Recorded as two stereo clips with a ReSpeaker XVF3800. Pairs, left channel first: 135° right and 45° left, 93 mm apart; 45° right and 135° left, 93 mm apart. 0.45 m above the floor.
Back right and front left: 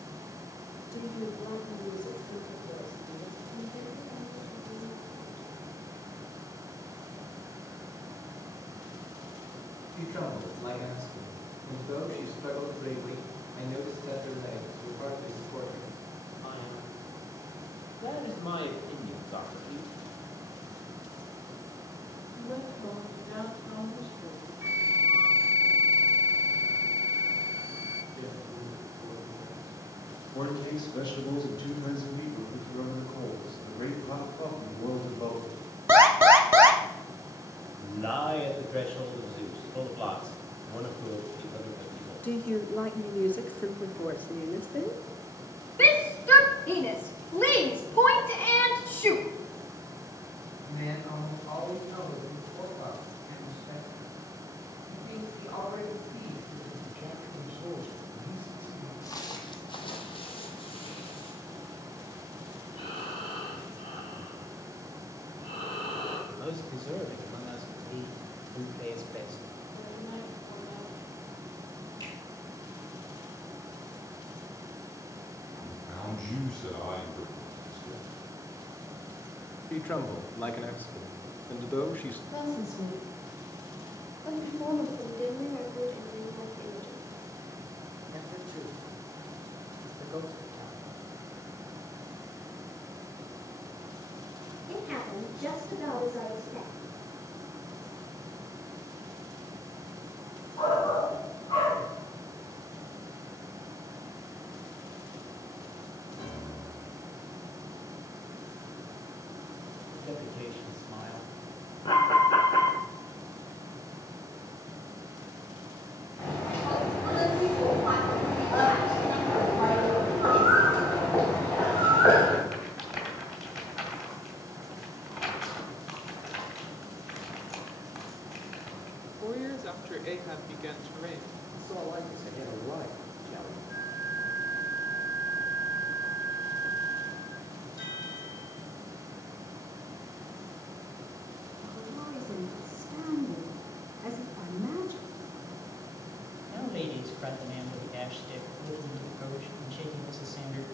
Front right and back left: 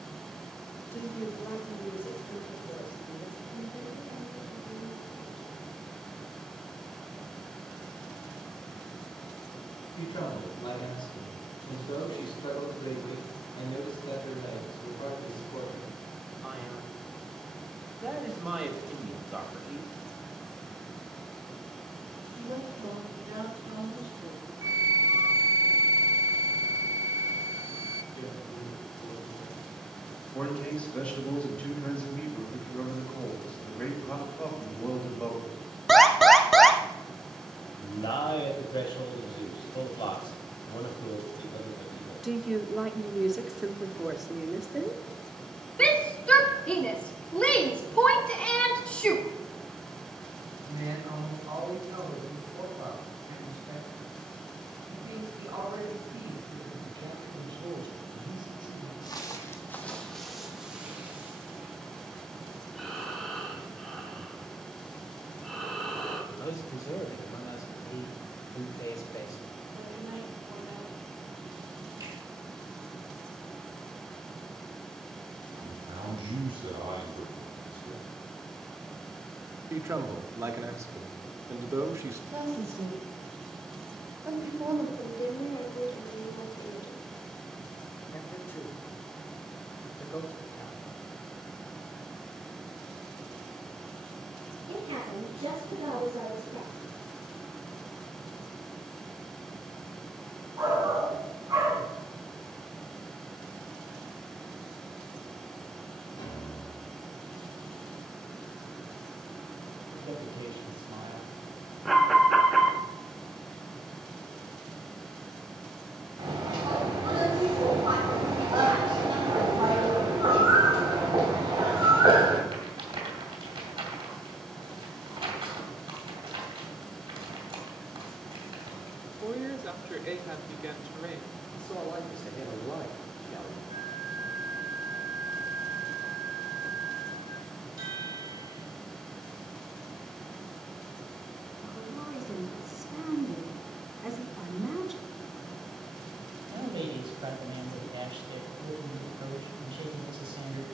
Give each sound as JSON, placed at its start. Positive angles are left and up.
{"t": 0.9, "sound": "a woman speaking", "azimuth_deg": -100, "distance_m": 1.6}
{"t": 3.5, "sound": "a woman speaking", "azimuth_deg": 145, "distance_m": 3.5}
{"t": 10.0, "sound": "a man speaking", "azimuth_deg": -70, "distance_m": 3.0}
{"t": 16.4, "sound": "a man speaking", "azimuth_deg": -140, "distance_m": 1.8}
{"t": 22.4, "sound": "a woman speaking", "azimuth_deg": 155, "distance_m": 5.5}
{"t": 24.6, "sound": "a flute", "azimuth_deg": 105, "distance_m": 0.9}
{"t": 28.1, "sound": "a man speaking", "azimuth_deg": -85, "distance_m": 4.0}
{"t": 30.3, "sound": "a man speaking", "azimuth_deg": -120, "distance_m": 2.5}
{"t": 35.9, "sound": "an alarm", "azimuth_deg": 40, "distance_m": 1.0}
{"t": 37.8, "sound": "a man speaking", "azimuth_deg": -60, "distance_m": 2.5}
{"t": 42.2, "sound": "a woman speaking", "azimuth_deg": -140, "distance_m": 0.8}
{"t": 45.8, "sound": "a shout", "azimuth_deg": -100, "distance_m": 1.4}
{"t": 50.6, "sound": "a man speaking", "azimuth_deg": 175, "distance_m": 4.5}
{"t": 56.8, "sound": "a man speaking", "azimuth_deg": 120, "distance_m": 2.5}
{"t": 59.0, "sound": "footsteps", "azimuth_deg": -85, "distance_m": 1.2}
{"t": 62.7, "sound": "breathing", "azimuth_deg": -130, "distance_m": 2.5}
{"t": 66.3, "sound": "a man speaking", "azimuth_deg": -65, "distance_m": 1.6}
{"t": 69.7, "sound": "a woman speaking", "azimuth_deg": -165, "distance_m": 3.5}
{"t": 72.0, "sound": "a finger snap", "azimuth_deg": 175, "distance_m": 4.0}
{"t": 75.5, "sound": "a man speaking", "azimuth_deg": 145, "distance_m": 4.5}
{"t": 79.7, "sound": "a man speaking", "azimuth_deg": 170, "distance_m": 0.8}
{"t": 82.3, "sound": "a woman speaking", "azimuth_deg": -175, "distance_m": 1.9}
{"t": 85.0, "sound": "a woman speaking", "azimuth_deg": -70, "distance_m": 1.7}
{"t": 88.1, "sound": "a man speaking", "azimuth_deg": -15, "distance_m": 0.8}
{"t": 94.7, "sound": "a woman speaking", "azimuth_deg": 130, "distance_m": 4.5}
{"t": 100.6, "sound": "a shout", "azimuth_deg": -175, "distance_m": 4.0}
{"t": 106.2, "sound": "a piano", "azimuth_deg": -80, "distance_m": 4.0}
{"t": 109.9, "sound": "a man speaking", "azimuth_deg": 145, "distance_m": 2.5}
{"t": 111.8, "sound": "an alarm", "azimuth_deg": -130, "distance_m": 1.5}
{"t": 116.2, "sound": "a bird", "azimuth_deg": 155, "distance_m": 2.5}
{"t": 122.5, "sound": "a rattle", "azimuth_deg": 135, "distance_m": 2.5}
{"t": 129.2, "sound": "a woman speaking", "azimuth_deg": 130, "distance_m": 0.7}
{"t": 131.5, "sound": "a man speaking", "azimuth_deg": -105, "distance_m": 1.4}
{"t": 133.7, "sound": "a flute", "azimuth_deg": 130, "distance_m": 4.0}
{"t": 137.8, "sound": "a chime", "azimuth_deg": 170, "distance_m": 4.5}
{"t": 141.6, "sound": "a woman speaking", "azimuth_deg": 55, "distance_m": 1.1}
{"t": 146.5, "sound": "a man speaking", "azimuth_deg": 135, "distance_m": 2.5}